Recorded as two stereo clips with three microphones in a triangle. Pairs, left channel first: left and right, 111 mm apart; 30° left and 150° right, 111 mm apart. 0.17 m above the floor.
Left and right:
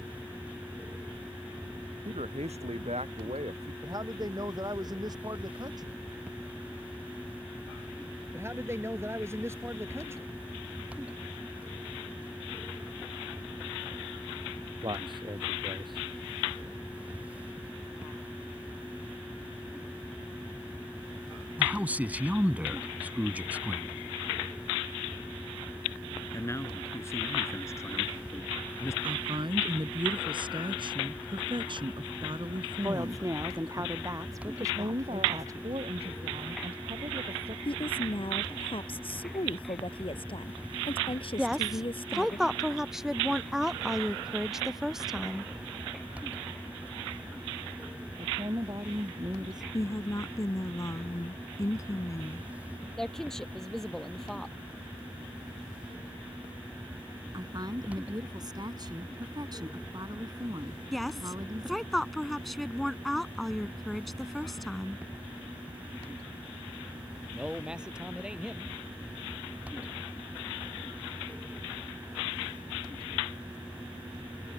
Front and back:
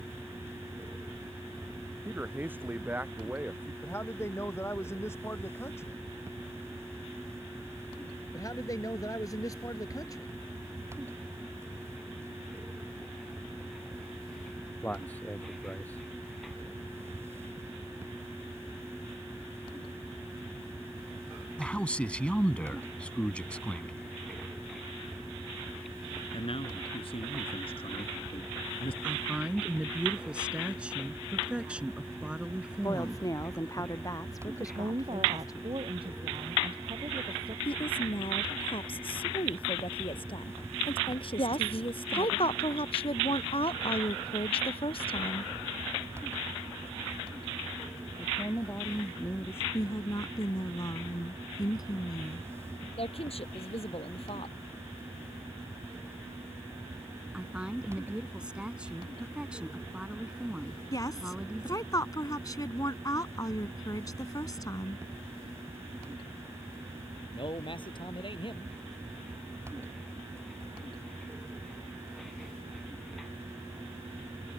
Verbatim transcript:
Peter hastily backed away a few. But how did they know that I was in this part of the country? But how did they know that I was in this part of the country? Lots of the place. The house is yonder, Scrooge exclaimed. And now I can't see anything triumphantly. I find in the beautiful statue perfection of bodily form. Boiled snails and powdered bats were the bones are at four inches long and covered with a thick. He is now perhaps sorry for what he has done and anxious yes, to reestablish. Yes, I thought perhaps you had worn out all your courage the first time. He had not been there long when in came Mary. Their kinship is visible in the fog. I find in the beautiful statue perfection of bodily form. Yes, qualities. But I thought perhaps you had worn out all your courage the first time. No, Master Tom, it ain't him.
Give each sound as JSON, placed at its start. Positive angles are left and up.
{"t": 2.0, "sound": "a man speaking", "azimuth_deg": -75}
{"t": 3.8, "sound": "a man speaking", "azimuth_deg": -35}
{"t": 8.3, "sound": "a man speaking", "azimuth_deg": -25}
{"t": 14.8, "sound": "a man speaking", "azimuth_deg": -45}
{"t": 21.6, "sound": "a man speaking", "azimuth_deg": -35}
{"t": 26.3, "sound": "a man speaking", "azimuth_deg": 30}
{"t": 29.0, "sound": "a woman speaking", "azimuth_deg": -70}
{"t": 32.8, "sound": "a woman speaking", "azimuth_deg": -30}
{"t": 34.6, "sound": "a woman speaking", "azimuth_deg": -115}
{"t": 37.6, "sound": "a woman speaking", "azimuth_deg": 60}
{"t": 41.4, "sound": "a woman speaking", "azimuth_deg": -5}
{"t": 48.2, "sound": "a woman speaking", "azimuth_deg": -40}
{"t": 49.7, "sound": "a woman speaking", "azimuth_deg": 55}
{"t": 53.0, "sound": "a woman speaking", "azimuth_deg": 5}
{"t": 57.3, "sound": "a woman speaking", "azimuth_deg": -75}
{"t": 60.9, "sound": "a woman speaking", "azimuth_deg": 0}
{"t": 67.3, "sound": "a man speaking", "azimuth_deg": -10}